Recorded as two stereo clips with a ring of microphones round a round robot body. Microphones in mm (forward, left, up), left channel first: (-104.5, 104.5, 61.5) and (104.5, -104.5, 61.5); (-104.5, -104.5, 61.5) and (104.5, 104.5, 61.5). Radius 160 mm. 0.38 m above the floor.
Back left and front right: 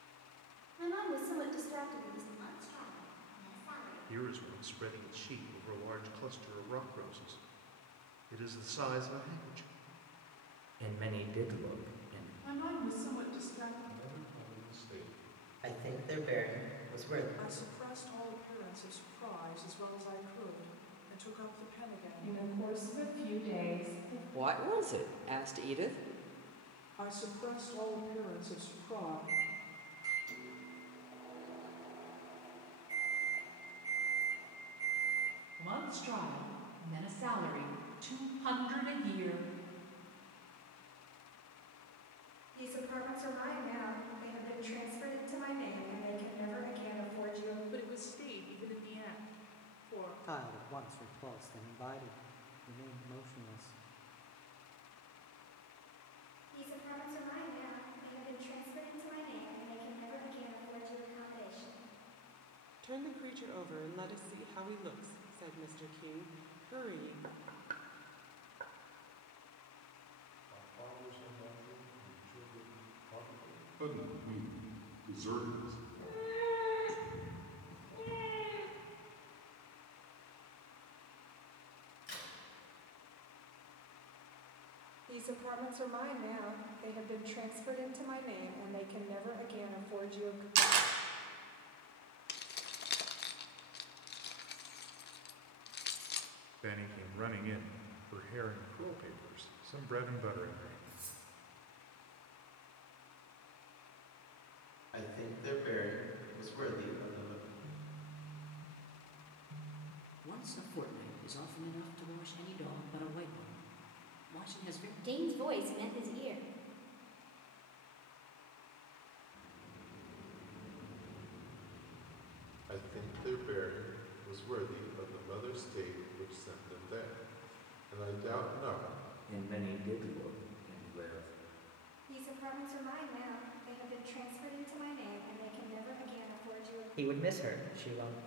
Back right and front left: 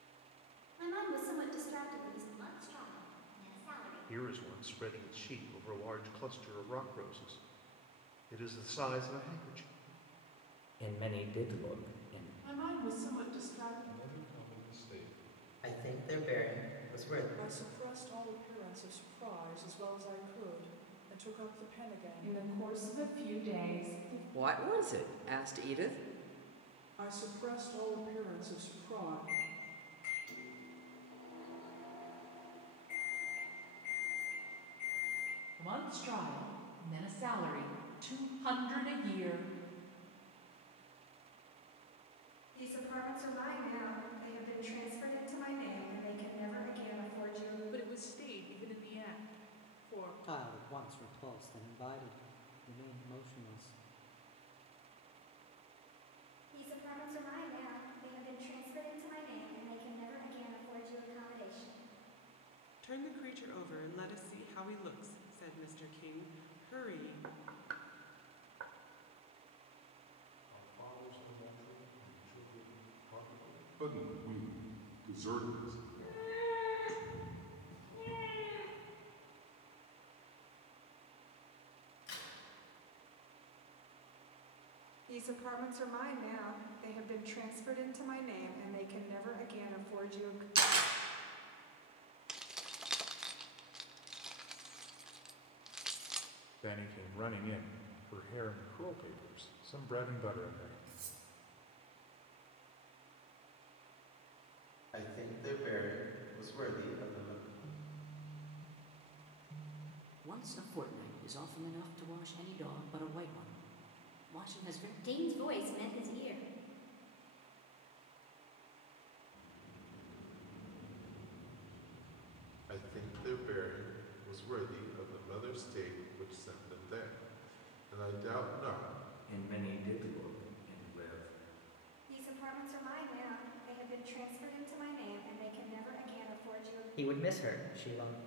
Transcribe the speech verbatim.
My mom was somewhat distracted with this nut straw and a salary. Here is one spreading its sheet over a large cluster of rock roses. It is the size of a handkerchief. And many did look. And my mind was somewhat distracted. Another common mistake. I think their bearing was worthy. I suppressed all appearance of surprise as well as I could, and took up the pen again. In the course of a few days. What was it? Asked Edith. I suppressed all appearance of surprise. A month's trial, and then a salary, two hundred a year. These apartments are mine now. They have been transferred into my name, and they can never again afford you. But it was stayed even in the end. For child at once repulsed and invited, remained motionless. These apartments are mine now. They have been transferred into my name, and they can never again afford you accommodation. Turn the creature over and let us see how he looks, said Mister King, hurrying. Our fathers are natural, and children prodigal. But we deserters. These apartments are mine now. They have been transferred into my name, and they can never again afford you a... Fanny came running in, her hair in curl papers, some bread and butter in her hand. I think their bearing was worthy of the look. Once a fortnight is often enough to wash any dog but a white one. Washing his very... Dane's voice met his ear. I think their bearing was worthy of the mother state which sent them there, and I doubt not. And many did look and live. These apartments are mine now. They have been transferred into my name, and they can never again afford you. He would miss her. She won't.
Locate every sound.
0.8 s a woman speaking: 30° left, 3.5 m
2.3 s a woman speaking: 130° left, 5.5 m
4.1 s a man speaking: 50° right, 1.3 m
10.8 s a man speaking: 70° right, 1.3 m
12.4 s a woman speaking: 80° left, 4 m
13.8 s a man speaking: 85° right, 2.5 m
15.6 s a man speaking: 90° right, 2.5 m
17.4 s a woman speaking: 110° left, 1.6 m
22.2 s a woman speaking: 75° left, 2.5 m
24.3 s a woman speaking: 15° left, 1.0 m
27.0 s a woman speaking: 70° left, 1.5 m
29.3 s a microwave: 120° right, 1.5 m
35.6 s a woman speaking: 10° right, 2 m
42.5 s a woman speaking: 175° right, 5.5 m
47.7 s a woman speaking: straight behind, 1.2 m
50.2 s a man speaking: 160° right, 0.8 m
56.5 s a woman speaking: 105° left, 5 m
62.8 s a woman speaking: 115° right, 1.1 m
67.2 s knocking: 15° left, 1.0 m
70.5 s a man speaking: 160° right, 3.5 m
73.8 s a man speaking: 10° left, 3.5 m
75.8 s a cat meowing: 175° left, 2 m
82.1 s a crack: 175° right, 5.5 m
85.1 s a woman speaking: 25° left, 1.5 m
90.5 s a camera shutter: 30° right, 2.5 m
92.3 s keys jangling: 130° left, 0.6 m
96.6 s a man speaking: 70° right, 1.1 m
100.9 s cutlery clinking: 40° left, 2 m
104.9 s a man speaking: 145° left, 4 m
107.4 s a phone buzzing: 40° right, 1.5 m
110.2 s a man speaking: 115° left, 1.5 m
115.0 s a woman speaking: 110° right, 1.8 m
119.3 s a sliding door: 170° right, 1.7 m
122.7 s a man speaking: 20° left, 2.0 m
129.3 s a man speaking: 150° right, 4 m
132.1 s a woman speaking: 20° left, 3.5 m
137.0 s a man speaking: 95° right, 1.5 m